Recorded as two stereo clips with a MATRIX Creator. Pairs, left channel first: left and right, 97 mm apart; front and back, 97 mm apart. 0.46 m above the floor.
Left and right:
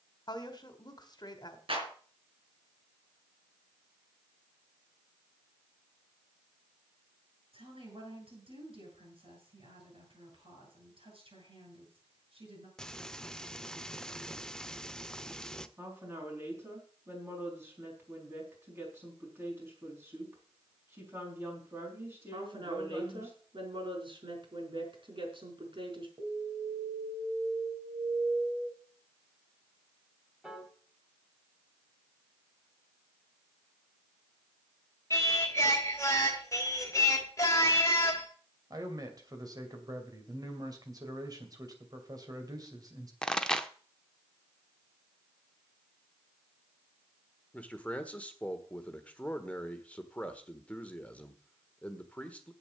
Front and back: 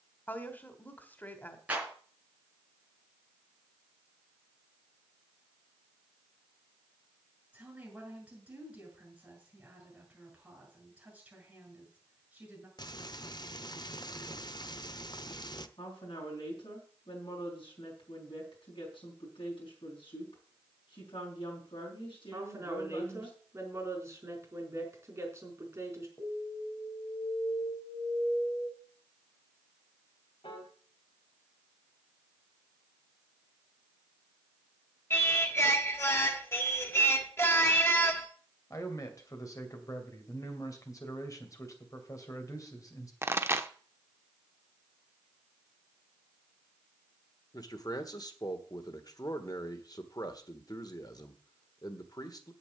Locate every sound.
0.3 s a woman speaking: 65° left, 1.9 m
1.7 s a clap: 105° right, 4 m
7.5 s a woman speaking: 105° right, 7 m
12.8 s frying: 10° left, 0.7 m
15.8 s a woman speaking: 30° right, 4 m
22.3 s a woman speaking: 115° right, 4.5 m
26.2 s an alarm: 55° right, 5 m
30.4 s a piano: 5° right, 3 m
35.1 s singing: 50° left, 1.7 m
38.7 s a man speaking: 50° right, 2.5 m
43.2 s a pop: 160° left, 0.8 m
47.5 s a man speaking: 20° left, 1.4 m